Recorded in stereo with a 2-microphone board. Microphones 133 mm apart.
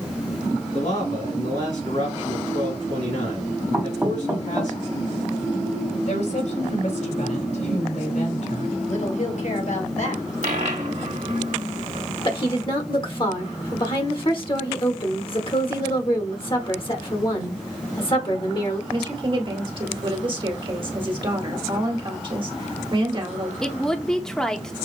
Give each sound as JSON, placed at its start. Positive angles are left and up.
{"t": 0.7, "sound": "a man speaking", "side_deg": 60, "distance_m": 3.5}
{"t": 3.7, "sound": "knocking", "side_deg": -10, "distance_m": 2.5}
{"t": 6.1, "sound": "a woman speaking", "side_deg": 65, "distance_m": 3.5}
{"t": 8.8, "sound": "a woman speaking", "side_deg": 75, "distance_m": 4.0}
{"t": 10.4, "sound": "a dropped coin", "side_deg": -65, "distance_m": 1.1}
{"t": 12.2, "sound": "a woman speaking", "side_deg": 40, "distance_m": 1.1}
{"t": 18.9, "sound": "a woman speaking", "side_deg": -40, "distance_m": 1.6}
{"t": 23.6, "sound": "a woman speaking", "side_deg": 5, "distance_m": 0.7}